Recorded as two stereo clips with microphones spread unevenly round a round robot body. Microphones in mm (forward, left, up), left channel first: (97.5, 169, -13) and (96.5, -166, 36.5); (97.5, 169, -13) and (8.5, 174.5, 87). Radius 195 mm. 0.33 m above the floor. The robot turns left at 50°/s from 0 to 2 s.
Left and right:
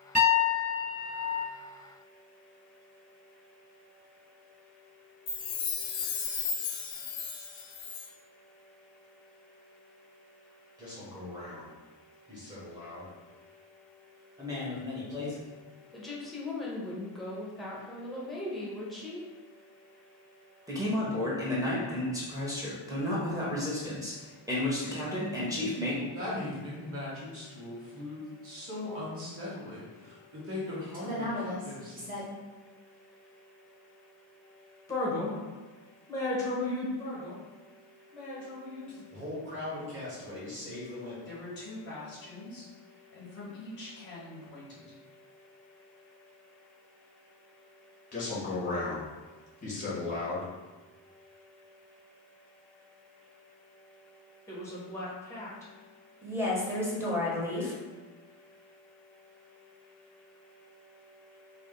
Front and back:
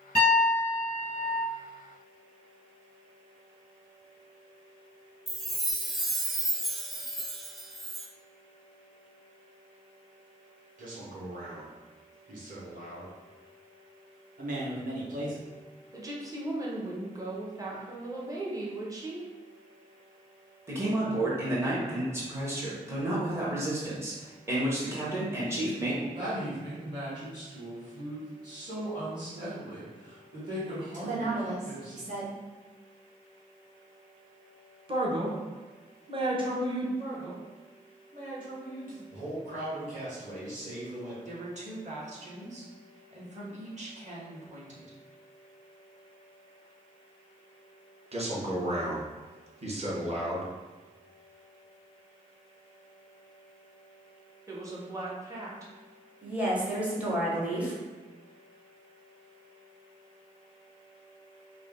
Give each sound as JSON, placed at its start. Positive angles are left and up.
{"t": 0.1, "sound": "a piano", "azimuth_deg": -155, "distance_m": 0.7}
{"t": 5.3, "sound": "a chime", "azimuth_deg": 90, "distance_m": 0.8}
{"t": 10.8, "sound": "a man speaking", "azimuth_deg": -170, "distance_m": 1.1}
{"t": 14.4, "sound": "a man speaking", "azimuth_deg": -175, "distance_m": 1.0}
{"t": 15.9, "sound": "a woman speaking", "azimuth_deg": 20, "distance_m": 0.9}
{"t": 20.7, "sound": "a man speaking", "azimuth_deg": -5, "distance_m": 1.1}
{"t": 26.1, "sound": "a woman speaking", "azimuth_deg": -75, "distance_m": 1.3}
{"t": 30.9, "sound": "a woman speaking", "azimuth_deg": -135, "distance_m": 1.2}
{"t": 34.9, "sound": "a man speaking", "azimuth_deg": 55, "distance_m": 1.0}
{"t": 37.0, "sound": "a man speaking", "azimuth_deg": 160, "distance_m": 1.3}
{"t": 39.1, "sound": "a man speaking", "azimuth_deg": -120, "distance_m": 1.5}
{"t": 41.2, "sound": "a woman speaking", "azimuth_deg": 125, "distance_m": 1.5}
{"t": 48.1, "sound": "a man speaking", "azimuth_deg": 100, "distance_m": 1.2}
{"t": 54.5, "sound": "a woman speaking", "azimuth_deg": 30, "distance_m": 1.2}
{"t": 56.2, "sound": "a woman speaking", "azimuth_deg": 0, "distance_m": 1.3}